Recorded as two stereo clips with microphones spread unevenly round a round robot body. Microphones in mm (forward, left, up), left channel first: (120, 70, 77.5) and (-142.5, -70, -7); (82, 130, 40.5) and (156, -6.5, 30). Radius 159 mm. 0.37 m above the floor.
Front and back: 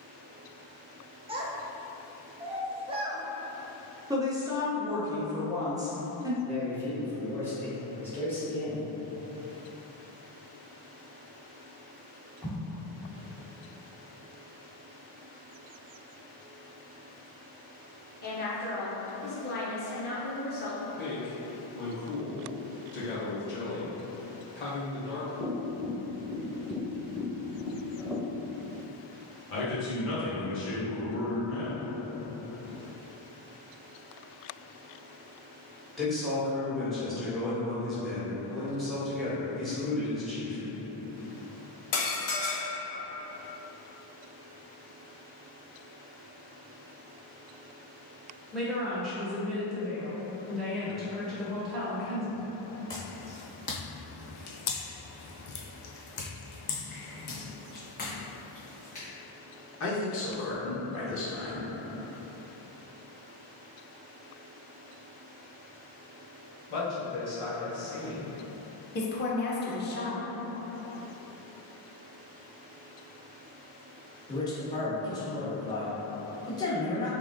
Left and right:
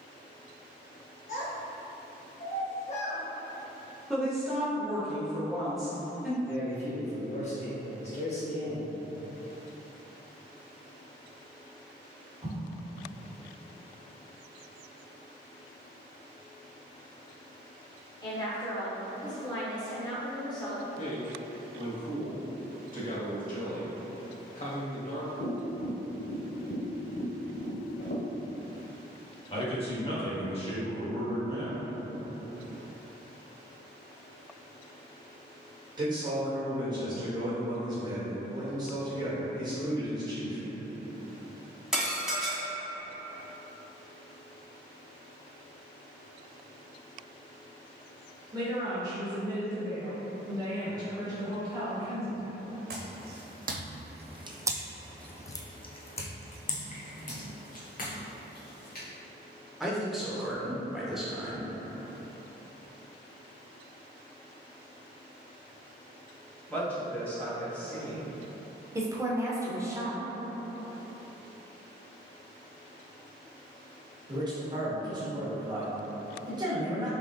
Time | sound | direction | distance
1.3 | a child speaking | 155° left | 0.7 m
4.1 | a woman speaking | 145° right | 1.0 m
6.4 | a man speaking | 130° left | 1.5 m
12.4 | an explosion | 95° right | 1.0 m
18.2 | a woman speaking | 85° left | 0.9 m
21.0 | a man speaking | 90° left | 1.9 m
25.4 | tapping | 125° left | 0.7 m
29.5 | a man speaking | 80° left | 1.9 m
36.0 | a man speaking | 90° right | 1.7 m
41.9 | dishes clattering | 25° left | 1.9 m
48.5 | a woman speaking | 90° right | 1.0 m
52.9 | footsteps | 40° right | 1.1 m
59.8 | a man speaking | 15° left | 1.2 m
66.7 | a woman speaking | 40° left | 2.0 m
69.0 | a woman speaking | 30° right | 0.8 m
74.3 | a man speaking | 70° right | 1.2 m